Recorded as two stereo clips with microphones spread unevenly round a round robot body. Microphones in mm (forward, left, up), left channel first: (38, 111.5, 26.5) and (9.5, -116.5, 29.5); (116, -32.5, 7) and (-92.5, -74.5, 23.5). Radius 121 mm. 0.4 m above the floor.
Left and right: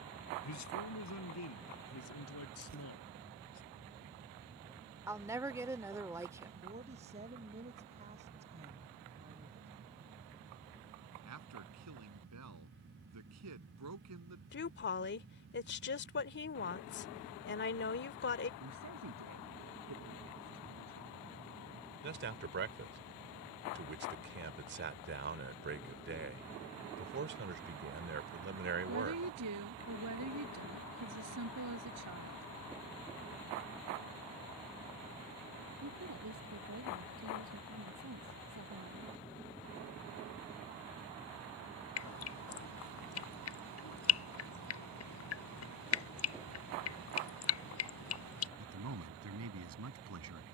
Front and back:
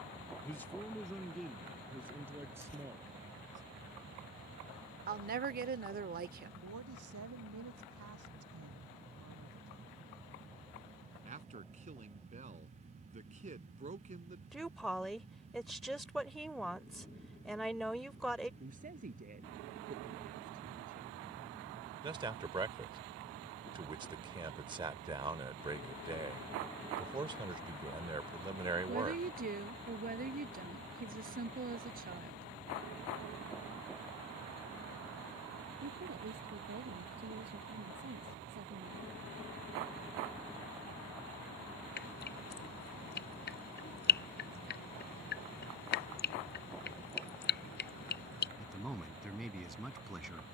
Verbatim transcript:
His form was ungainly, his intellect small. I'll never get another like him. Forty-seven minutes past ten. After killing Belle, the kid broke in the... Do, Polly. It's just what he wants. And I know you've got it... Who says he did? Just after breakfast, to which the camp had sat down at break of day, the horse hunters began their preliminary work. Whether you do or whether you don't, he's as simple as a child. You could at least be brave enough to use your common sense, said At the moment, there may be as much pleasure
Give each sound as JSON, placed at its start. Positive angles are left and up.
{"t": 0.4, "sound": "a man speaking", "azimuth_deg": 95}
{"t": 2.6, "sound": "tearing paper", "azimuth_deg": -45}
{"t": 5.1, "sound": "a woman speaking", "azimuth_deg": -170}
{"t": 6.6, "sound": "a woman speaking", "azimuth_deg": -160}
{"t": 11.2, "sound": "a man speaking", "azimuth_deg": -115}
{"t": 14.5, "sound": "a woman speaking", "azimuth_deg": 95}
{"t": 18.6, "sound": "a woman speaking", "azimuth_deg": -115}
{"t": 22.0, "sound": "a man speaking", "azimuth_deg": -105}
{"t": 28.9, "sound": "a woman speaking", "azimuth_deg": -120}
{"t": 35.8, "sound": "a woman speaking", "azimuth_deg": -130}
{"t": 42.0, "sound": "dripping", "azimuth_deg": 60}
{"t": 48.6, "sound": "a man speaking", "azimuth_deg": -80}